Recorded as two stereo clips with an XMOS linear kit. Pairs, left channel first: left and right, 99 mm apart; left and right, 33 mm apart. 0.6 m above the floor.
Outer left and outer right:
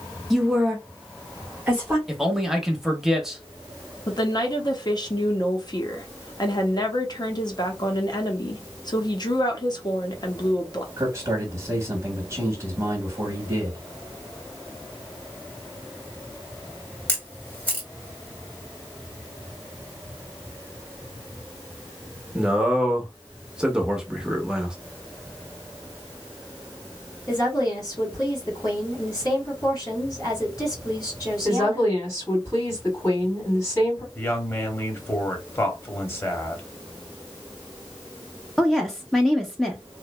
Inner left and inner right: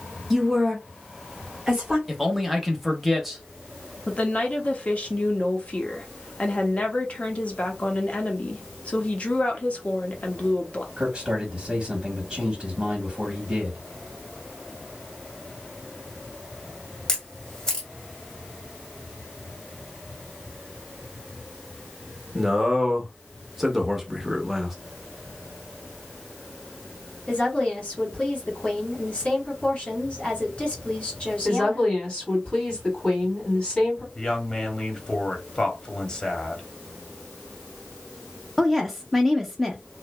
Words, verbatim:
You were as fun. If only I can forget. But the Knight of the Fish knew no fear, and had never turned his back on an enemy, so he drew out his horn and blew a blast. Kirk started to say something, but changed his mind before he did. No, said the horse breeder at last. His ugliness would please the Queen in the same proportions as it displeased Josiana. His ugliness would please the Queen in the same proportions. The young man leaned forward, thoughtful and sad. Oh yes, my name is Smith.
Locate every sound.
0.3 s a woman speaking: centre (ahead or behind), 0.6 m; by 2.0 s 20° right (ahead or behind), 1.2 m
2.1 s a man speaking: 5° right (ahead or behind), 0.8 m
4.1 s a woman speaking: 45° left (ahead or behind), 0.7 m
11.0 s a man speaking: 30° right (ahead or behind), 1.2 m
17.1 s a camera shutter: 20° left (ahead or behind), 1.2 m
22.4 s a man speaking: 10° right (ahead or behind), 0.8 m
27.3 s a woman speaking: 40° left (ahead or behind), 2 m
31.4 s a woman speaking: 30° left (ahead or behind), 2 m
34.1 s a woman speaking: 25° left (ahead or behind), 0.9 m
38.6 s a woman speaking: 5° left (ahead or behind), 0.6 m